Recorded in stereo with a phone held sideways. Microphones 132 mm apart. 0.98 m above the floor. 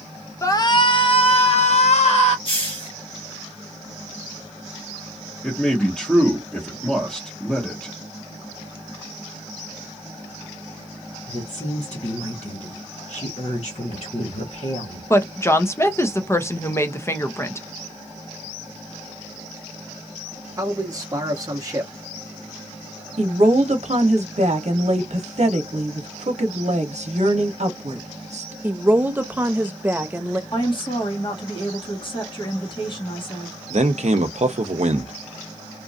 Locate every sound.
0.4 s a shout: 25° left (ahead or behind), 0.5 m; by 2.4 s 55° left (ahead or behind), 1.5 m
2.5 s a hiss: 45° left (ahead or behind), 1.8 m
5.4 s a man speaking: 5° left (ahead or behind), 1.1 m
11.3 s a woman speaking: 55° left (ahead or behind), 1.6 m
15.1 s a woman speaking: 20° left (ahead or behind), 0.6 m
20.6 s a man speaking: 25° right (ahead or behind), 0.7 m
23.2 s a woman speaking: 60° right (ahead or behind), 0.9 m
28.6 s a woman speaking: 15° right (ahead or behind), 0.6 m
30.5 s a woman speaking: 40° left (ahead or behind), 1.7 m
33.7 s a man speaking: 60° right (ahead or behind), 0.6 m